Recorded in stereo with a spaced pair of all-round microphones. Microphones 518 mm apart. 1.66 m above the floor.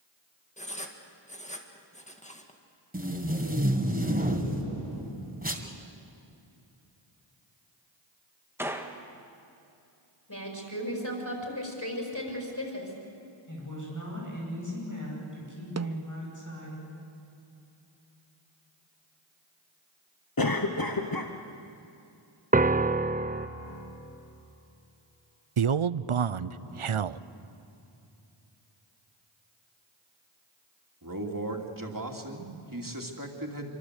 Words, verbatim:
Madge drew herself up to her straightest and her stiffest. It was not an easy matter to keep him right-side. The old bond held. Rovard Javasin, he suspected, had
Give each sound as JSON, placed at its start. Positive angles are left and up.
{"t": 0.6, "sound": "writing", "side_deg": 15, "distance_m": 1.9}
{"t": 2.9, "sound": "tape being pulled", "side_deg": -15, "distance_m": 2.5}
{"t": 8.6, "sound": "a gunshot", "side_deg": -5, "distance_m": 1.7}
{"t": 10.3, "sound": "a woman speaking", "side_deg": 35, "distance_m": 7.0}
{"t": 13.5, "sound": "a woman speaking", "side_deg": 35, "distance_m": 10.0}
{"t": 15.8, "sound": "a snare drum", "side_deg": -30, "distance_m": 0.5}
{"t": 20.4, "sound": "a cough", "side_deg": 40, "distance_m": 1.1}
{"t": 22.5, "sound": "a piano", "side_deg": -15, "distance_m": 0.5}
{"t": 25.6, "sound": "a man speaking", "side_deg": -70, "distance_m": 0.6}
{"t": 31.0, "sound": "a man speaking", "side_deg": -40, "distance_m": 2.5}